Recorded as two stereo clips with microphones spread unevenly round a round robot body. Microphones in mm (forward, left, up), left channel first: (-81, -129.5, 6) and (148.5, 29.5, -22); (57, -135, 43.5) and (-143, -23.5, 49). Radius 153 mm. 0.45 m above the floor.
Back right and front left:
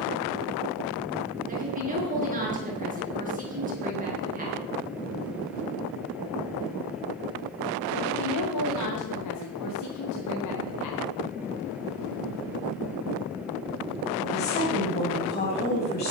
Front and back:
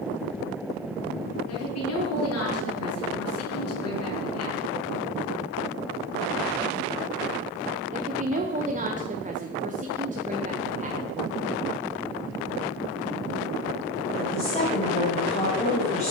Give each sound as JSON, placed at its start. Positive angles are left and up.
{"t": 1.5, "sound": "a woman speaking", "azimuth_deg": -25, "distance_m": 5.5}
{"t": 7.9, "sound": "a woman speaking", "azimuth_deg": -160, "distance_m": 1.6}
{"t": 14.2, "sound": "a woman speaking", "azimuth_deg": -90, "distance_m": 3.0}